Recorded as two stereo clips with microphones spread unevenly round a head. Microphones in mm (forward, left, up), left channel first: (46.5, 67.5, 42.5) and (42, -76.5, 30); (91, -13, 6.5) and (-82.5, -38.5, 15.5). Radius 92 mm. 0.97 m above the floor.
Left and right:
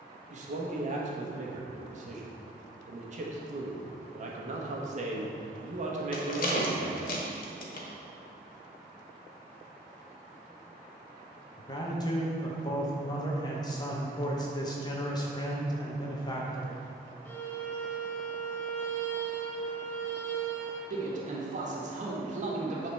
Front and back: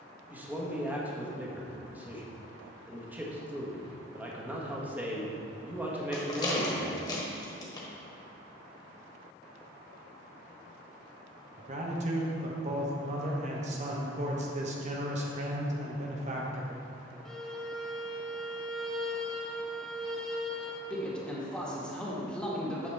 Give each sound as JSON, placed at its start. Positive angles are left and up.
{"t": 0.3, "sound": "a man speaking", "azimuth_deg": -90, "distance_m": 1.6}
{"t": 6.1, "sound": "a rattle", "azimuth_deg": 75, "distance_m": 1.3}
{"t": 11.6, "sound": "a man speaking", "azimuth_deg": 145, "distance_m": 1.2}
{"t": 17.2, "sound": "a violin", "azimuth_deg": 100, "distance_m": 0.7}
{"t": 20.9, "sound": "a man speaking", "azimuth_deg": -75, "distance_m": 1.8}